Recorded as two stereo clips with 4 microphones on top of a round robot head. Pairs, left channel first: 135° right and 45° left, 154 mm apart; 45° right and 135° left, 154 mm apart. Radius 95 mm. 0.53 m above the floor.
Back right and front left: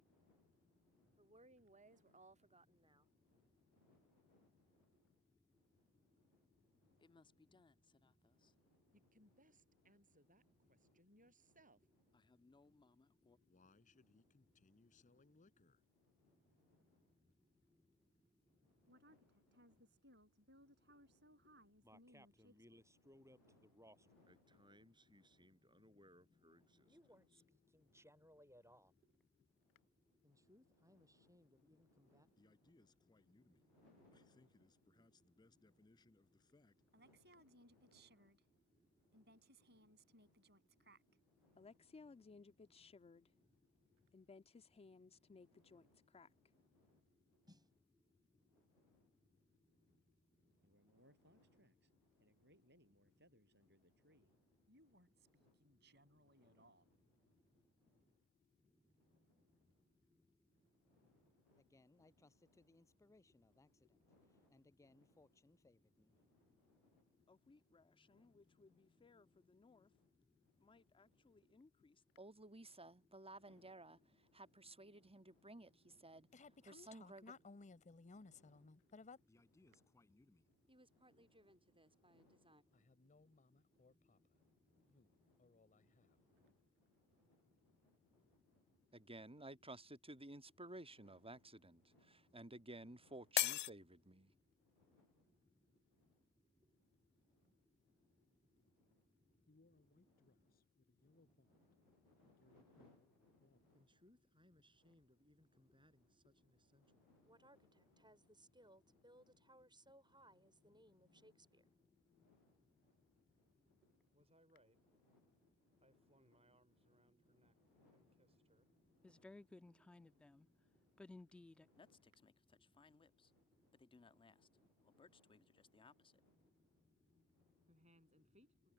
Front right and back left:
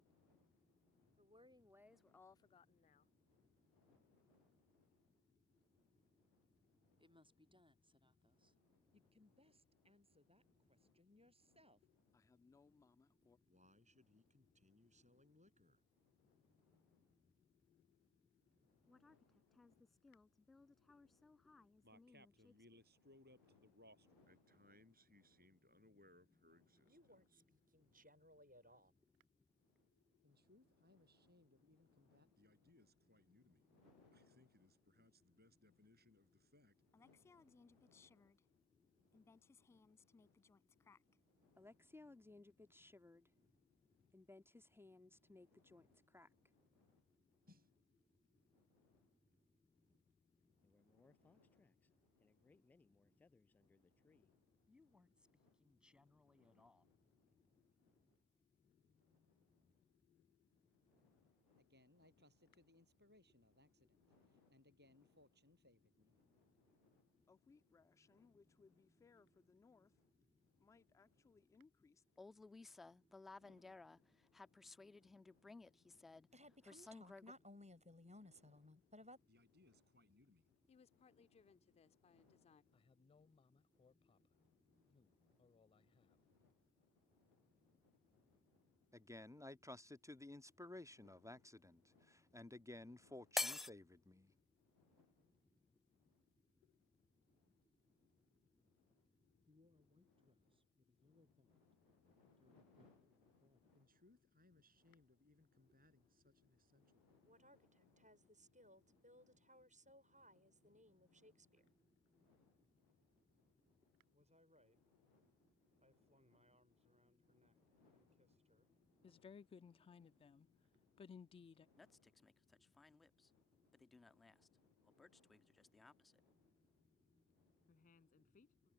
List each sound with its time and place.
1.2 s a woman speaking: 90° left; by 3.1 s 20° right
7.0 s a woman speaking: straight behind
8.9 s a woman speaking: 80° left
12.1 s a man speaking: 100° right
13.5 s a man speaking: straight behind
18.9 s a woman speaking: 45° left
21.8 s a man speaking: 115° left
24.3 s a man speaking: 105° left
26.9 s a man speaking: 115° left
30.2 s a man speaking: 115° left
32.4 s a man speaking: 160° left
36.9 s a woman speaking: 30° left
41.6 s a woman speaking: 155° right
47.5 s a snare drum: 110° left
50.6 s a man speaking: 35° left
54.7 s a man speaking: 50° left
61.6 s a man speaking: 150° left
67.3 s a woman speaking: 105° right
72.2 s a woman speaking: 50° left
76.3 s a woman speaking: straight behind
79.3 s a man speaking: 150° left
80.7 s a woman speaking: 5° right
82.7 s a man speaking: 100° right
88.9 s a man speaking: 75° left
93.4 s breaking glass: 135° right
99.5 s a man speaking: 165° right
103.7 s a man speaking: 105° left
107.2 s a woman speaking: 105° left
114.1 s a man speaking: 90° left
119.0 s a woman speaking: 55° right
121.8 s a man speaking: 135° right
127.7 s a woman speaking: 5° right